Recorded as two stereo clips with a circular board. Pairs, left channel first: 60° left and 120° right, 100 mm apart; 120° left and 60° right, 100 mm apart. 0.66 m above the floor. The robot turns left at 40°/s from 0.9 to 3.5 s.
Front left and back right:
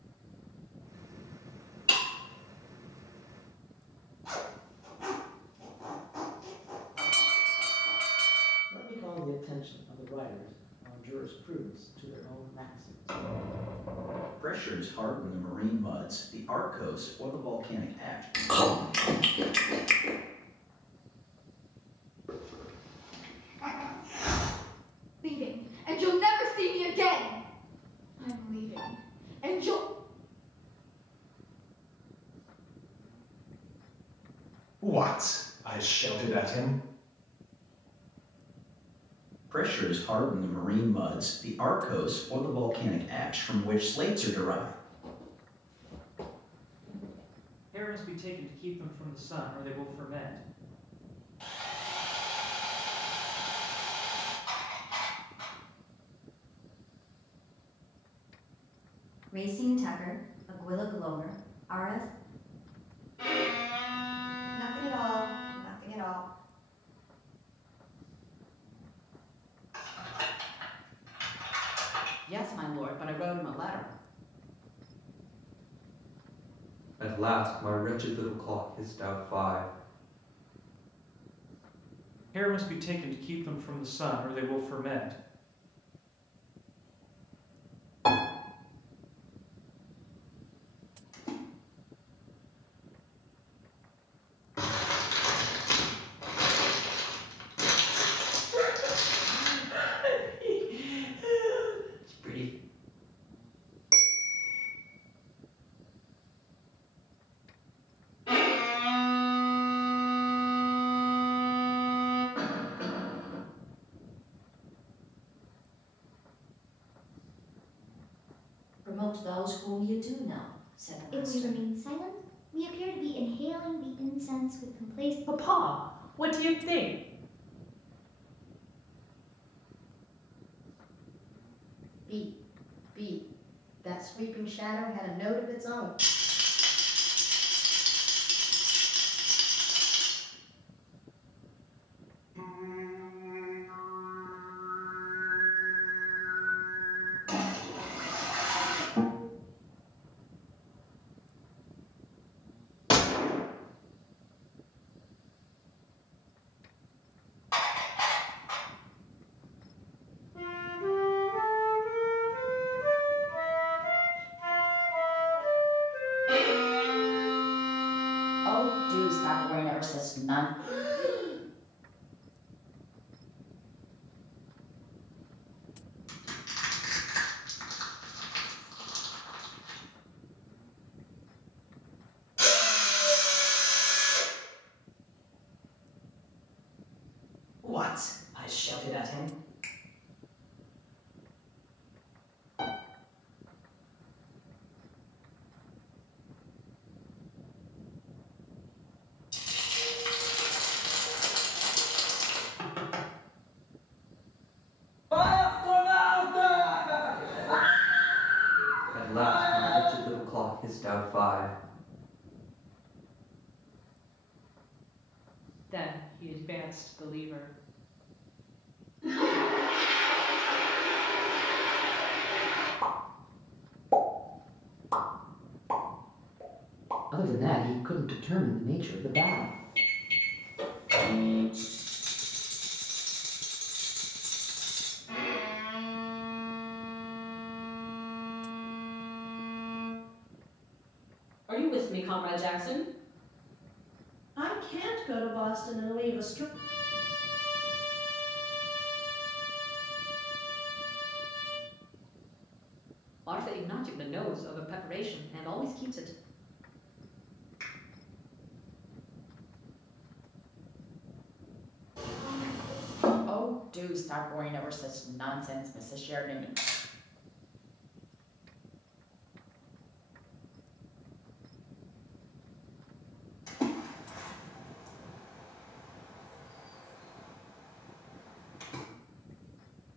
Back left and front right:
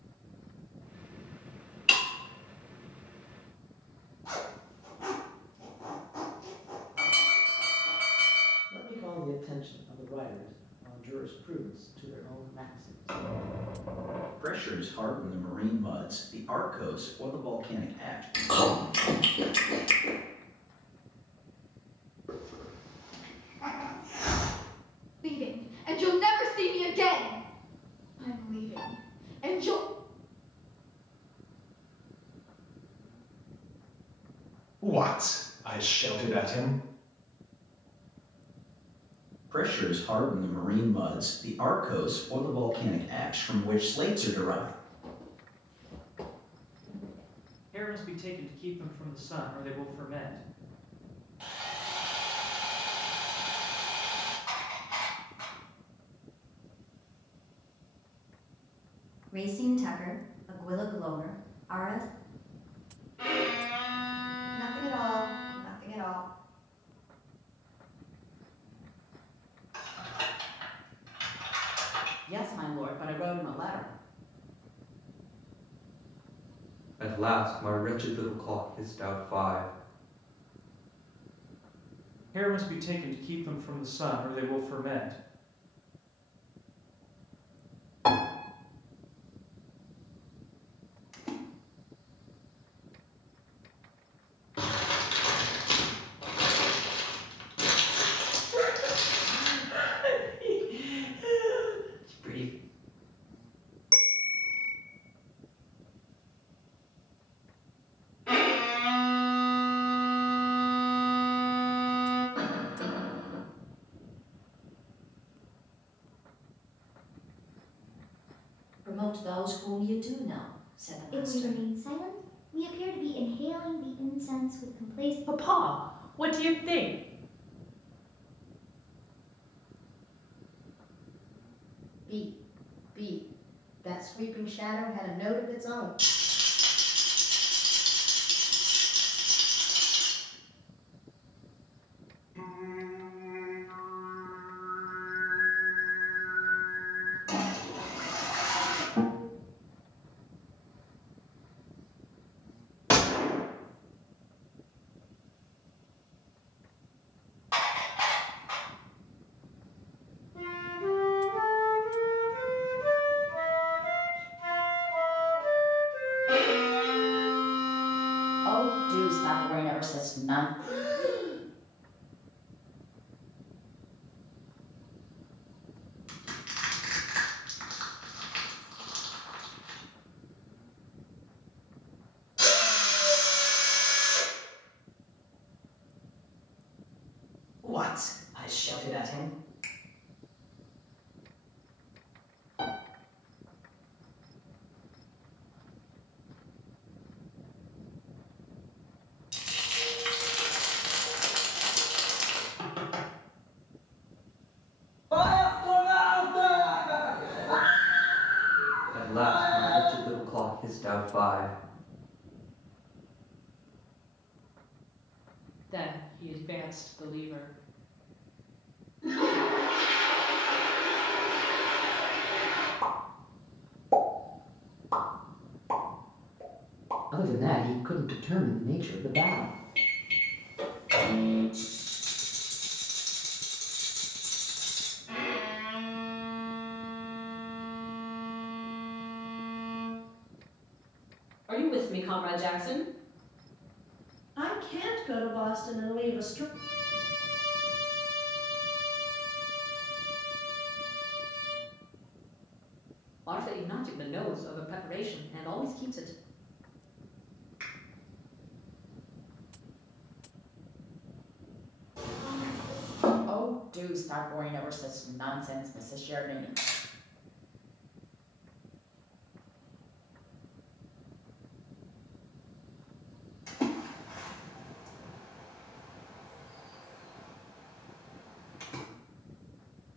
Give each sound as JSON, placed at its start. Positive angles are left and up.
{"t": 1.9, "sound": "breaking glass", "azimuth_deg": -145, "distance_m": 0.8}
{"t": 4.2, "sound": "a zipper", "azimuth_deg": 160, "distance_m": 1.2}
{"t": 7.0, "sound": "an alarm", "azimuth_deg": -15, "distance_m": 0.7}
{"t": 8.7, "sound": "a man speaking", "azimuth_deg": 30, "distance_m": 0.7}
{"t": 13.1, "sound": "a squeak", "azimuth_deg": 65, "distance_m": 0.7}
{"t": 14.4, "sound": "a man speaking", "azimuth_deg": 5, "distance_m": 1.2}
{"t": 18.3, "sound": "chewing", "azimuth_deg": 145, "distance_m": 0.6}
{"t": 22.3, "sound": "a hiss", "azimuth_deg": 165, "distance_m": 0.9}
{"t": 25.2, "sound": "a shout", "azimuth_deg": -170, "distance_m": 0.7}
{"t": 28.8, "sound": "a piano", "azimuth_deg": 55, "distance_m": 1.8}
{"t": 34.8, "sound": "a man speaking", "azimuth_deg": 55, "distance_m": 0.8}
{"t": 39.5, "sound": "a man speaking", "azimuth_deg": -40, "distance_m": 1.1}
{"t": 44.8, "sound": "footsteps", "azimuth_deg": 25, "distance_m": 1.7}
{"t": 47.7, "sound": "a man speaking", "azimuth_deg": -165, "distance_m": 0.7}
{"t": 51.4, "sound": "sawing", "azimuth_deg": -5, "distance_m": 0.6}
{"t": 54.5, "sound": "dishes clattering", "azimuth_deg": 65, "distance_m": 1.6}
{"t": 59.3, "sound": "a woman speaking", "azimuth_deg": 5, "distance_m": 0.8}
{"t": 63.2, "sound": "a violin", "azimuth_deg": 40, "distance_m": 1.8}
{"t": 64.5, "sound": "a woman speaking", "azimuth_deg": 65, "distance_m": 1.6}
{"t": 69.7, "sound": "typing on a keyboard", "azimuth_deg": -70, "distance_m": 1.1}
{"t": 72.3, "sound": "a woman speaking", "azimuth_deg": -20, "distance_m": 0.7}
{"t": 77.0, "sound": "a man speaking", "azimuth_deg": -135, "distance_m": 0.9}
{"t": 82.3, "sound": "a man speaking", "azimuth_deg": -40, "distance_m": 0.6}
{"t": 88.0, "sound": "a piano", "azimuth_deg": 50, "distance_m": 1.6}
{"t": 91.1, "sound": "a splash", "azimuth_deg": 30, "distance_m": 0.5}
{"t": 94.6, "sound": "crumpling", "azimuth_deg": 115, "distance_m": 0.6}
{"t": 98.5, "sound": "laughter", "azimuth_deg": 165, "distance_m": 1.1}
{"t": 103.9, "sound": "a bell", "azimuth_deg": 90, "distance_m": 0.6}
{"t": 108.3, "sound": "a violin", "azimuth_deg": 40, "distance_m": 1.1}
{"t": 112.3, "sound": "a cough", "azimuth_deg": -65, "distance_m": 0.8}
{"t": 118.8, "sound": "a woman speaking", "azimuth_deg": 15, "distance_m": 1.8}
{"t": 121.1, "sound": "a woman speaking", "azimuth_deg": 155, "distance_m": 0.5}
{"t": 125.3, "sound": "a woman speaking", "azimuth_deg": 60, "distance_m": 0.5}
{"t": 132.1, "sound": "a woman speaking", "azimuth_deg": 155, "distance_m": 0.9}
{"t": 136.0, "sound": "a rattle", "azimuth_deg": -45, "distance_m": 0.5}
{"t": 142.3, "sound": "singing", "azimuth_deg": -170, "distance_m": 0.8}
{"t": 147.3, "sound": "a toilet flushing", "azimuth_deg": 175, "distance_m": 0.7}
{"t": 149.0, "sound": "a guitar", "azimuth_deg": -95, "distance_m": 1.6}
{"t": 152.9, "sound": "a gunshot", "azimuth_deg": 55, "distance_m": 1.8}
{"t": 157.5, "sound": "dishes clattering", "azimuth_deg": 0, "distance_m": 1.2}
{"t": 160.3, "sound": "a flute", "azimuth_deg": 120, "distance_m": 0.7}
{"t": 166.3, "sound": "a violin", "azimuth_deg": -110, "distance_m": 1.0}
{"t": 168.4, "sound": "a woman speaking", "azimuth_deg": 90, "distance_m": 1.1}
{"t": 170.6, "sound": "breathing", "azimuth_deg": 175, "distance_m": 0.6}
{"t": 176.1, "sound": "crushing", "azimuth_deg": 15, "distance_m": 0.9}
{"t": 182.4, "sound": "a drill", "azimuth_deg": 110, "distance_m": 1.1}
{"t": 187.6, "sound": "a man speaking", "azimuth_deg": 60, "distance_m": 1.6}
{"t": 189.6, "sound": "a finger snap", "azimuth_deg": 110, "distance_m": 0.5}
{"t": 192.6, "sound": "a piano", "azimuth_deg": 110, "distance_m": 0.7}
{"t": 199.3, "sound": "frying", "azimuth_deg": 20, "distance_m": 0.5}
{"t": 202.6, "sound": "knocking", "azimuth_deg": -60, "distance_m": 0.7}
{"t": 205.1, "sound": "a scream", "azimuth_deg": 135, "distance_m": 1.0}
{"t": 208.9, "sound": "a man speaking", "azimuth_deg": 105, "distance_m": 1.3}
{"t": 215.7, "sound": "a woman speaking", "azimuth_deg": 115, "distance_m": 0.6}
{"t": 219.0, "sound": "a toilet flushing", "azimuth_deg": 165, "distance_m": 0.8}
{"t": 222.8, "sound": "a pop", "azimuth_deg": -65, "distance_m": 0.9}
{"t": 227.1, "sound": "a man speaking", "azimuth_deg": -60, "distance_m": 0.5}
{"t": 229.1, "sound": "a microwave", "azimuth_deg": 15, "distance_m": 1.7}
{"t": 231.5, "sound": "a rattle", "azimuth_deg": 170, "distance_m": 0.8}
{"t": 235.1, "sound": "a violin", "azimuth_deg": 15, "distance_m": 1.0}
{"t": 241.5, "sound": "a woman speaking", "azimuth_deg": 50, "distance_m": 1.9}
{"t": 244.4, "sound": "a woman speaking", "azimuth_deg": -150, "distance_m": 1.3}
{"t": 246.5, "sound": "a violin", "azimuth_deg": -10, "distance_m": 0.5}
{"t": 253.3, "sound": "a man speaking", "azimuth_deg": 165, "distance_m": 0.6}
{"t": 257.6, "sound": "a finger snap", "azimuth_deg": 10, "distance_m": 1.2}
{"t": 262.0, "sound": "knocking", "azimuth_deg": -95, "distance_m": 1.1}
{"t": 263.3, "sound": "a woman speaking", "azimuth_deg": -25, "distance_m": 0.7}
{"t": 266.6, "sound": "a camera shutter", "azimuth_deg": 170, "distance_m": 1.2}
{"t": 273.5, "sound": "a splash", "azimuth_deg": 80, "distance_m": 1.5}